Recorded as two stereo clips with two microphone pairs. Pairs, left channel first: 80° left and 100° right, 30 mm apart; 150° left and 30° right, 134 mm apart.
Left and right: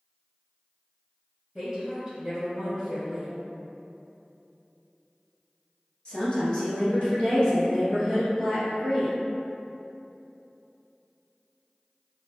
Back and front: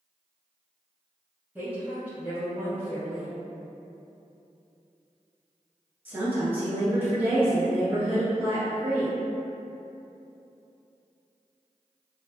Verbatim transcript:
Kate Hart never won fairly. Sometimes he lingered for days in the neighborhood of Black Creek.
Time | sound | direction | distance
1.6 | a woman speaking | 75° right | 1.6 m
6.0 | a woman speaking | 40° left | 2.0 m